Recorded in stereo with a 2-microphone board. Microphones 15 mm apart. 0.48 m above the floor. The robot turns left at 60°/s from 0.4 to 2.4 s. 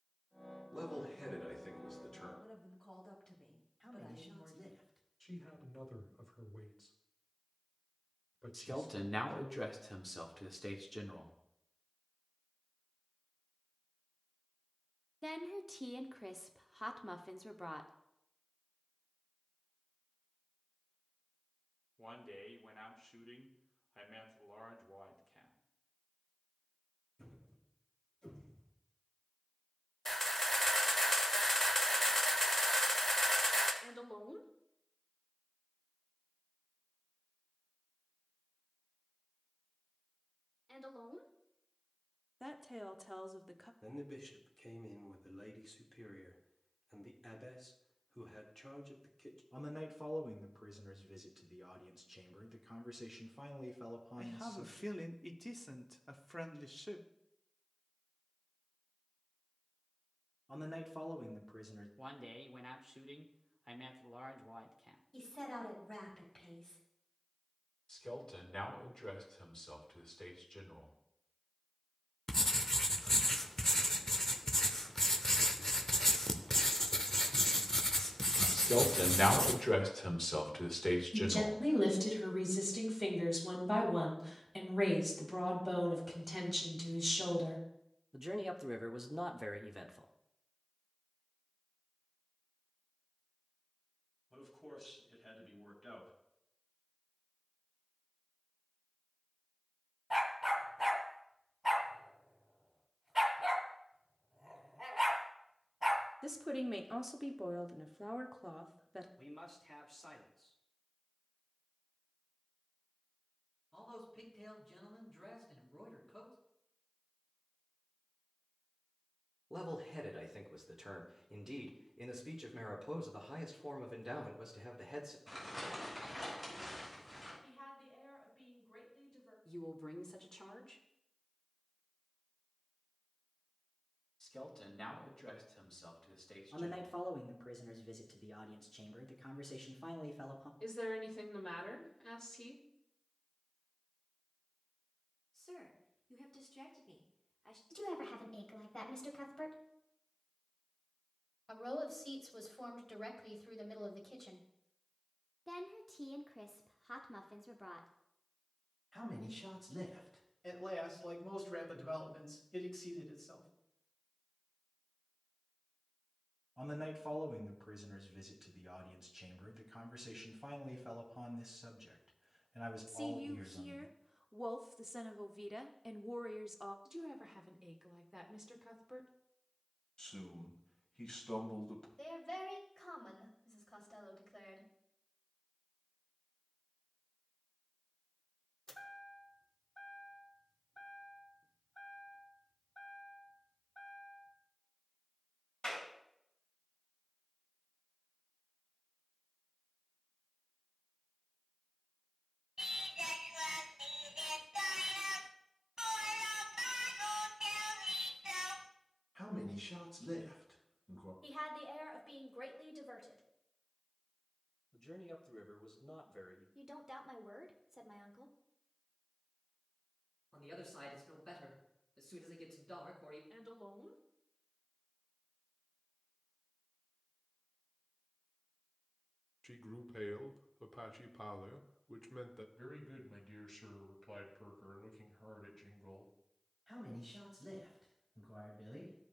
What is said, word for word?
Level-headed, I think, was the term. Would have been called up to me. How many shots left? She had another of her waits. But Skelton now addressed himself to the States General. Then her tea and crisp, hot muffins were brought. One day, when out shooting, I met a large wildcat. And alone? And alone? That tale tells of the couple. Then the bishop came in with the lady superior and the abbess who had charge of the kitchen. On the night following the prisoner's visit to the audience chamber, the conversation finally fell upon... I have some... a feeling it isn't a friendly ship. On the night following the prisoner... One day, when out shooting, I met a large wildcat. He set out at rapid pace. Skelton now addressed himself to the States General. Skelton now addressed himself to the States General. He gently lifted her resisting fingers one by one and raised the broad bone of contention to his shoulder. The journey up the river was not very eventful. But of course, it had to be worked out. This pudding may also be boiled in a flour cloth that... We must have silence. All those pigtailed gentlemen dressed in embroidered coats? Level-headed, I think, was the term. Indeed, in the speech of Mariposa, the highest form of endowment was to have the heads... He had the air of being greatly diverse. You will bring such a charge? Skelton now addressed himself to the States General. On the night following the prisoner's visit to the audience chamber, the conversation finally fell upon... Is there anything the matter? Asked he. Sir, you have distracted me. I sh- Did you ever have an ache like that, Mister Cuthbert? A row of seats was formed directly through the middle of the kitchen. Then her tea and crisp, hot muffins were brought. How many shots left? At last, like most rapid developments, it exceeded itself. On the night following the prisoner's visit to the audience chamber, the conversation finally fell upon this subject, and I was See all ears on... See you here, Wolf, the son of Ovida, and warriors all... Did you ever have an ache like that, Mister Cuthbert? Soon, he stumbled upon... They are very common, Missus Costello declared. How many shots left? He had the air of being greatly diverted. The journey up the river was not very... You don't doubt my word? Said my uncle. On the other side, it's no better. As soon as it gets dark or even... And alone? She grew pale, a patchy pallor, which meant that... Very good, my dear sir, replied Perker, looking hard at Jingle. How many shots left? Inquired Billy.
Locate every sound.
0.7 s a man speaking: 125° right, 4 m; by 2.3 s 140° left, 4 m
2.4 s a woman speaking: 65° left (ahead or behind), 2.5 m
3.8 s a man speaking: 20° right (ahead or behind), 1.6 m
5.2 s a man speaking: 20° left (ahead or behind), 1.8 m
8.5 s a man speaking: centre (ahead or behind), 0.9 m
15.2 s a woman speaking: 15° right (ahead or behind), 0.7 m
22.0 s a man speaking: 40° left (ahead or behind), 1.4 m
27.2 s a thud: 80° left, 2.5 m
30.1 s a camera shutter: 35° left (ahead or behind), 1.1 m
33.8 s a woman speaking: 45° left (ahead or behind), 1.0 m
40.7 s a woman speaking: 5° right (ahead or behind), 1.2 m
42.4 s a woman speaking: 15° right (ahead or behind), 0.7 m
43.8 s a man speaking: 25° left (ahead or behind), 1.5 m
49.5 s a man speaking: 25° right (ahead or behind), 1.1 m
54.2 s a man speaking: 10° left (ahead or behind), 0.7 m
60.5 s a man speaking: 15° right (ahead or behind), 1.1 m
62.0 s a man speaking: 35° right (ahead or behind), 1.0 m
65.1 s a woman speaking: 55° left (ahead or behind), 4 m
67.9 s a man speaking: 65° left (ahead or behind), 3 m
72.3 s writing: 30° left (ahead or behind), 0.7 m
78.5 s a man speaking: 35° left (ahead or behind), 1.5 m
81.1 s a woman speaking: centre (ahead or behind), 3.5 m
88.1 s a man speaking: 35° right (ahead or behind), 0.8 m
94.3 s a man speaking: 15° left (ahead or behind), 3.5 m
100.1 s a dog barking: 25° right (ahead or behind), 1.5 m
106.2 s a woman speaking: 30° right (ahead or behind), 0.8 m
109.2 s a man speaking: 20° left (ahead or behind), 1.9 m
113.7 s a man speaking: 30° left (ahead or behind), 4.5 m
119.5 s a man speaking: 35° right (ahead or behind), 1.4 m
125.3 s crumpling: 10° right (ahead or behind), 4 m
127.4 s a woman speaking: 45° left (ahead or behind), 5 m
129.4 s a woman speaking: 40° left (ahead or behind), 1.2 m
134.2 s a man speaking: 60° left (ahead or behind), 2.5 m
136.5 s a man speaking: 25° left (ahead or behind), 1.0 m
140.6 s a woman speaking: 60° left (ahead or behind), 1.9 m
145.3 s a woman speaking: 25° left (ahead or behind), 1.3 m
147.7 s a woman speaking: 70° left (ahead or behind), 2.0 m
151.5 s a woman speaking: 30° left (ahead or behind), 2 m
155.5 s a woman speaking: 5° left (ahead or behind), 0.7 m
158.9 s a man speaking: 5° left (ahead or behind), 4.5 m
160.4 s a man speaking: 20° left (ahead or behind), 2.5 m
166.6 s a man speaking: 35° right (ahead or behind), 2.5 m
172.9 s a woman speaking: 25° right (ahead or behind), 0.7 m
176.8 s a woman speaking: 45° right (ahead or behind), 1.2 m
180.0 s a man speaking: 70° left (ahead or behind), 2.5 m
182.0 s a woman speaking: 55° left (ahead or behind), 2.5 m
188.7 s a chime: 35° left (ahead or behind), 1.1 m
195.6 s a clap: 60° left (ahead or behind), 4 m
202.6 s singing: 45° right (ahead or behind), 0.8 m
209.2 s a man speaking: 10° left (ahead or behind), 4 m
211.2 s a woman speaking: 10° right (ahead or behind), 2 m
214.7 s a man speaking: 65° left (ahead or behind), 1.7 m
216.6 s a woman speaking: 40° right (ahead or behind), 1.2 m
220.3 s a man speaking: 40° left (ahead or behind), 4 m
223.3 s a woman speaking: 45° right (ahead or behind), 1.5 m
229.4 s a man speaking: 15° left (ahead or behind), 0.9 m
232.6 s a man speaking: 30° left (ahead or behind), 2.5 m
236.7 s a man speaking: 15° right (ahead or behind), 3 m